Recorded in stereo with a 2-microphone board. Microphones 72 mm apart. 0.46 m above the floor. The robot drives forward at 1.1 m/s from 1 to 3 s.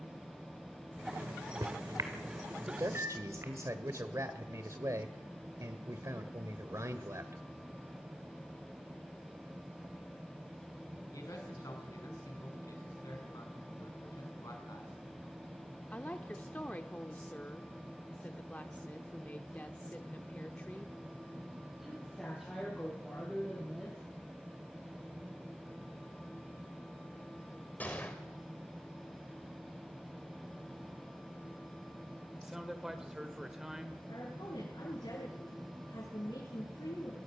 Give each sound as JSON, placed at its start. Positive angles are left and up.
{"t": 1.1, "sound": "a microwave", "side_deg": -50, "distance_m": 1.8}
{"t": 2.7, "sound": "a man speaking", "side_deg": -50, "distance_m": 1.7}
{"t": 11.1, "sound": "a man speaking", "side_deg": 50, "distance_m": 5.0}
{"t": 15.9, "sound": "a woman speaking", "side_deg": 20, "distance_m": 0.9}
{"t": 21.8, "sound": "a woman speaking", "side_deg": 5, "distance_m": 8.0}
{"t": 27.8, "sound": "a gunshot", "side_deg": 25, "distance_m": 2.5}
{"t": 32.4, "sound": "a man speaking", "side_deg": -5, "distance_m": 1.6}
{"t": 34.1, "sound": "a woman speaking", "side_deg": 75, "distance_m": 8.5}